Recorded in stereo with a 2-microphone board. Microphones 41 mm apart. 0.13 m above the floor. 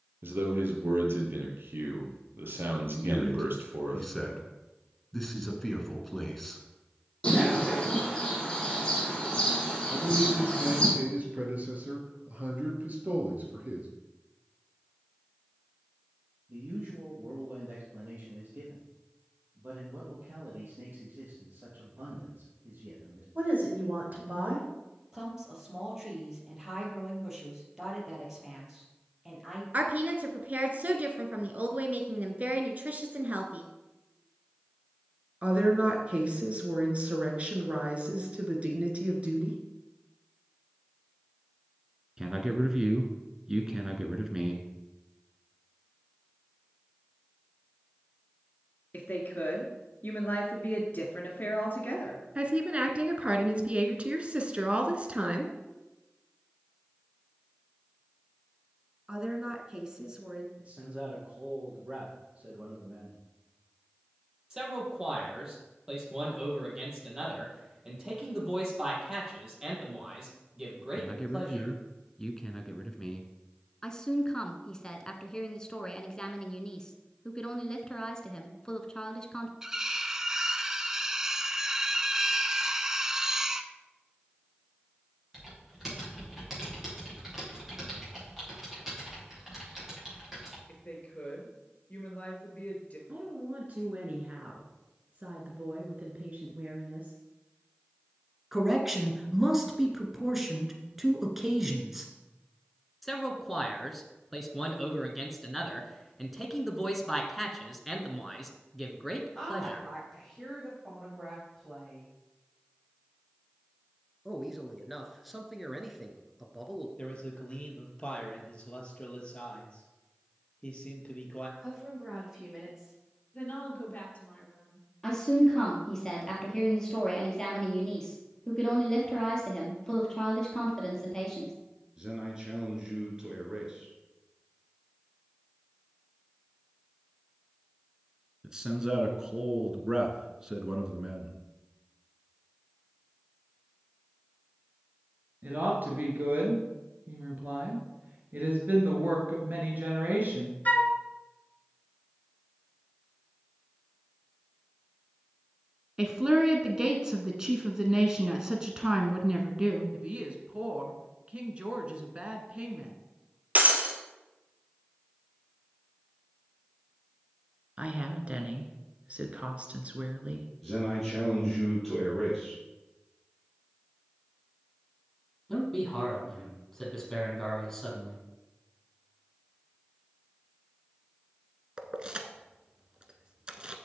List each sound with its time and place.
0.2 s a man speaking: 65° right (ahead or behind), 2.5 m
3.0 s a man speaking: 5° left (ahead or behind), 1.6 m
7.2 s a bird: 20° left (ahead or behind), 4 m
9.9 s a man speaking: 45° right (ahead or behind), 2.5 m
16.5 s a man speaking: 55° right (ahead or behind), 3.5 m
23.4 s a woman speaking: 40° right (ahead or behind), 5.5 m
25.1 s a woman speaking: 10° right (ahead or behind), 4 m
29.7 s a woman speaking: 40° right (ahead or behind), 1.4 m
35.4 s a woman speaking: 30° right (ahead or behind), 2 m
42.2 s a man speaking: 15° right (ahead or behind), 1.4 m
48.9 s a woman speaking: 45° left (ahead or behind), 1.9 m
52.4 s a woman speaking: 30° right (ahead or behind), 1.2 m
59.1 s a woman speaking: 20° right (ahead or behind), 1.6 m
60.6 s a man speaking: 35° right (ahead or behind), 5 m
64.5 s a man speaking: 15° right (ahead or behind), 4 m
71.0 s a man speaking: 10° left (ahead or behind), 1.2 m
73.8 s a woman speaking: 20° left (ahead or behind), 1.1 m
79.6 s cutlery clinking: 15° right (ahead or behind), 0.6 m
85.3 s typing on a keyboard: 5° right (ahead or behind), 5.5 m
90.7 s a woman speaking: 35° left (ahead or behind), 3 m
93.1 s a woman speaking: 35° right (ahead or behind), 1.6 m
98.5 s a man speaking: 5° right (ahead or behind), 1.7 m
103.0 s a man speaking: 5° left (ahead or behind), 1.4 m
109.3 s a woman speaking: 5° left (ahead or behind), 6 m
114.2 s a man speaking: centre (ahead or behind), 1.4 m
117.0 s a man speaking: 25° left (ahead or behind), 2.5 m
121.6 s a woman speaking: 10° right (ahead or behind), 5.5 m
123.3 s a woman speaking: 35° left (ahead or behind), 3 m
125.0 s a woman speaking: 15° left (ahead or behind), 2.5 m
132.0 s a man speaking: 20° right (ahead or behind), 2 m
138.4 s a man speaking: 20° right (ahead or behind), 1.4 m
145.4 s a woman speaking: 45° right (ahead or behind), 2.5 m
150.7 s a flute: 45° left (ahead or behind), 0.8 m
156.0 s a woman speaking: 15° right (ahead or behind), 1.2 m
159.9 s a woman speaking: 30° right (ahead or behind), 1.4 m
163.6 s breaking glass: 45° right (ahead or behind), 1.5 m
167.8 s a woman speaking: 30° right (ahead or behind), 1.4 m
170.6 s a man speaking: centre (ahead or behind), 3.5 m
175.5 s a man speaking: 10° left (ahead or behind), 5 m
181.8 s keys jangling: 25° right (ahead or behind), 1.0 m